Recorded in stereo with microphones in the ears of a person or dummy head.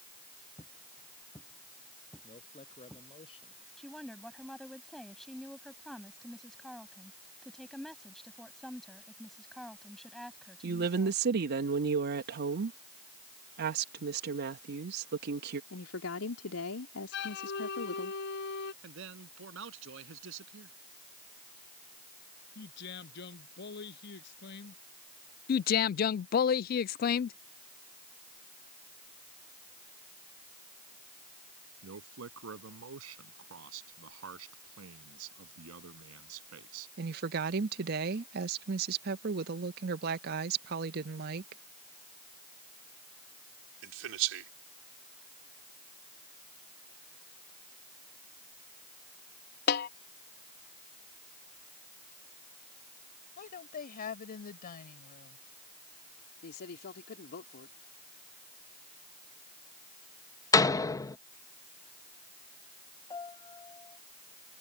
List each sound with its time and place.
0.6 s footsteps: 25° left (ahead or behind); by 3.0 s centre (ahead or behind)
2.2 s a man speaking: 35° left (ahead or behind)
3.8 s a woman speaking: centre (ahead or behind)
10.6 s a woman speaking: 60° right (ahead or behind)
15.7 s a woman speaking: 75° left (ahead or behind)
17.1 s a flute: 60° left (ahead or behind)
18.8 s a man speaking: 70° right (ahead or behind)
22.6 s a man speaking: 60° left (ahead or behind)
25.5 s a man speaking: 50° left (ahead or behind)
31.8 s a man speaking: 85° right
37.0 s a woman speaking: 50° right (ahead or behind)
43.8 s a man speaking: 80° right
49.7 s a snare drum: 60° left (ahead or behind)
53.4 s a woman speaking: 50° left (ahead or behind)
56.4 s a man speaking: 60° left (ahead or behind)
60.5 s a door slam: 20° left (ahead or behind)
63.1 s a piano: 20° left (ahead or behind)